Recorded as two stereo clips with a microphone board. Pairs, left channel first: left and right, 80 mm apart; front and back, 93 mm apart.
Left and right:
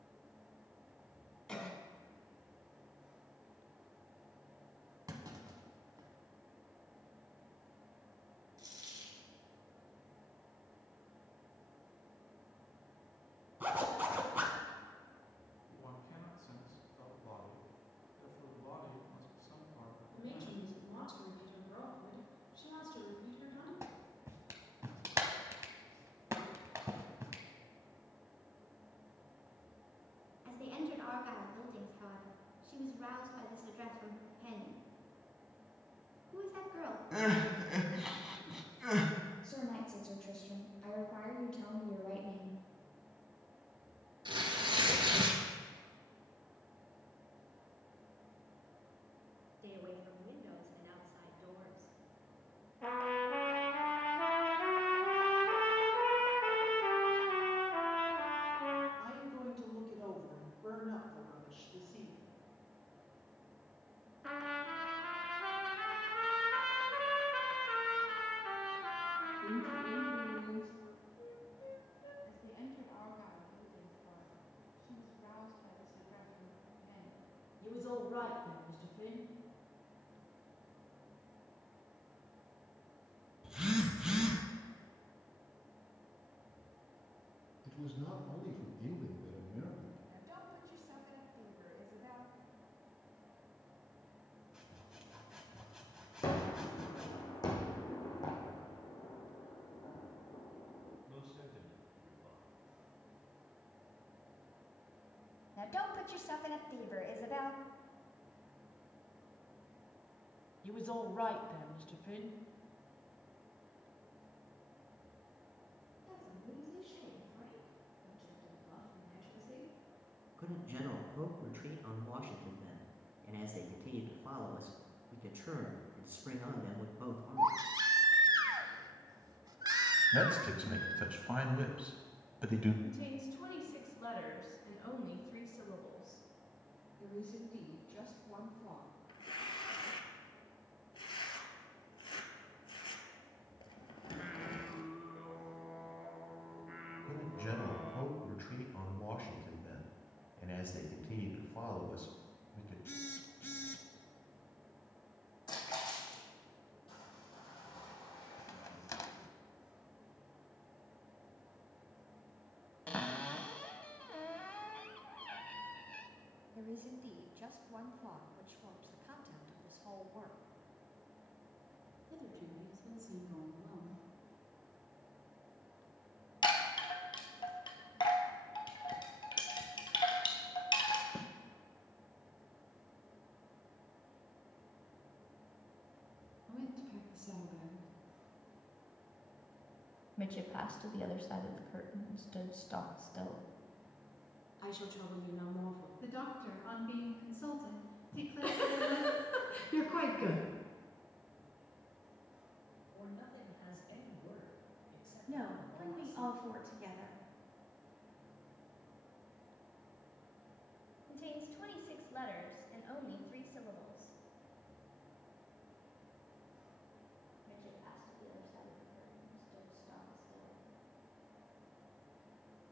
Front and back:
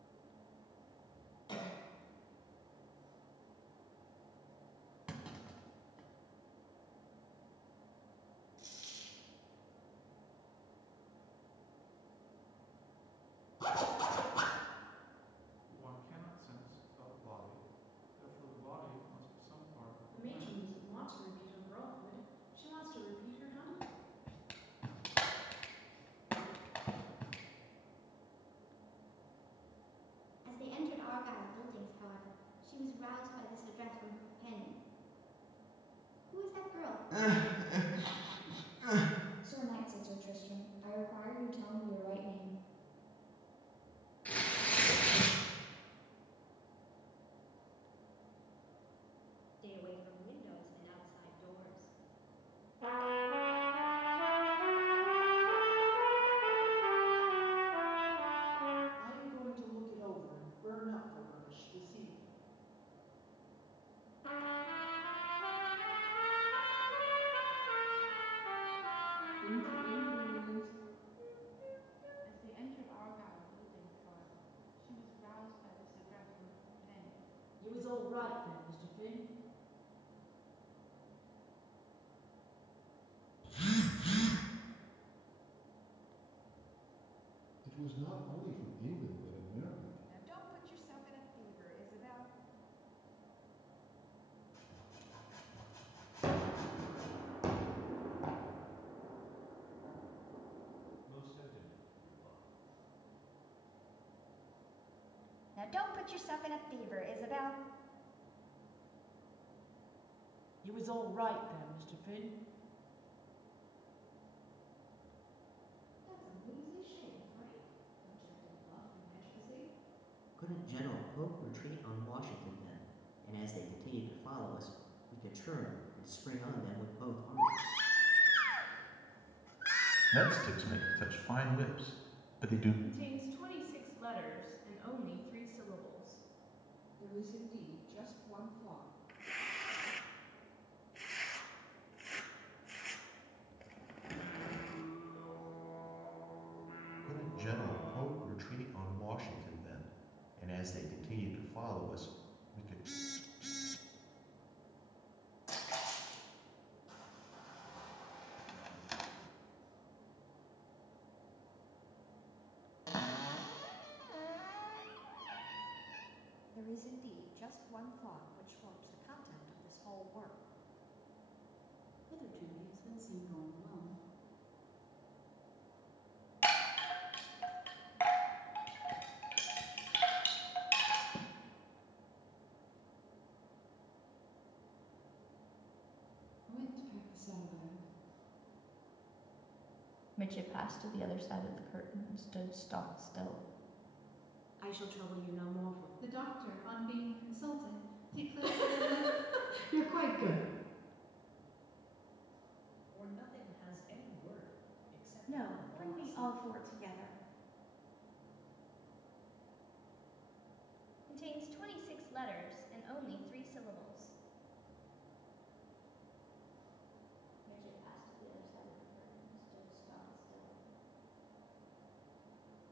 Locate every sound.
1.5 s a cough: 10° left, 2.5 m
5.1 s a clunk: 105° right, 1.4 m
8.6 s a dropped coin: 130° right, 1.7 m
13.6 s a zipper: 30° right, 1.4 m
15.7 s a man speaking: 120° left, 2 m
20.1 s a woman speaking: 65° left, 4.5 m
23.8 s a clap: 65° right, 1.0 m
30.4 s a woman speaking: 160° right, 2.5 m
37.1 s crying: 170° right, 1.3 m
39.4 s a woman speaking: 170° left, 5 m
44.2 s tearing paper: 75° right, 1.6 m
49.6 s a woman speaking: 35° right, 2.5 m
52.8 s a trumpet: 165° left, 1.4 m
59.0 s a woman speaking: 175° left, 5.5 m
64.2 s a trumpet: 5° right, 1.8 m
69.4 s a woman speaking: 165° left, 5 m
70.8 s a flute: 120° left, 1.3 m
72.2 s a woman speaking: 70° left, 1.3 m
77.6 s a woman speaking: 140° left, 2.5 m
83.4 s a phone buzzing: 10° right, 1.1 m
87.6 s a man speaking: 175° left, 2.5 m
90.1 s a woman speaking: 100° right, 2.0 m
94.5 s sawing: 15° right, 1.8 m
96.2 s a gunshot: 130° left, 2.5 m
101.1 s a man speaking: 20° right, 1.5 m
105.6 s a woman speaking: 110° left, 1.2 m
110.6 s a woman speaking: 150° left, 1.1 m
116.1 s a woman speaking: straight behind, 2 m
120.4 s a man speaking: 30° right, 1.9 m
127.4 s a baby crying: 60° right, 0.5 m
130.1 s a man speaking: 45° right, 1.3 m
132.8 s a woman speaking: 120° left, 2.5 m
137.0 s a woman speaking: 160° left, 4 m
139.1 s tearing paper: 90° left, 0.9 m
144.1 s singing: 10° right, 1.1 m
147.0 s a man speaking: 90° left, 1.7 m
152.8 s a phone buzzing: 95° left, 0.7 m
155.5 s a splash: 55° left, 2.5 m
156.9 s sawing: 95° left, 3.5 m
158.4 s a crack: 85° left, 0.6 m
162.9 s a cupboard door: 25° left, 0.6 m
166.6 s a woman speaking: 45° right, 1.2 m
172.1 s a woman speaking: 125° right, 2.5 m
176.4 s a chime: 70° left, 1.4 m
181.2 s a snare drum: 5° left, 1.0 m
186.5 s a woman speaking: 165° right, 3 m
190.2 s a woman speaking: 55° left, 1.2 m
194.6 s a woman speaking: 110° left, 2 m
196.0 s a woman speaking: 150° left, 3 m
198.1 s a giggle: 155° left, 1.7 m
202.9 s a man speaking: 75° left, 4.5 m
205.3 s a woman speaking: 45° right, 1.4 m
211.1 s a woman speaking: 75° left, 1.2 m
217.5 s a woman speaking: 155° left, 5.5 m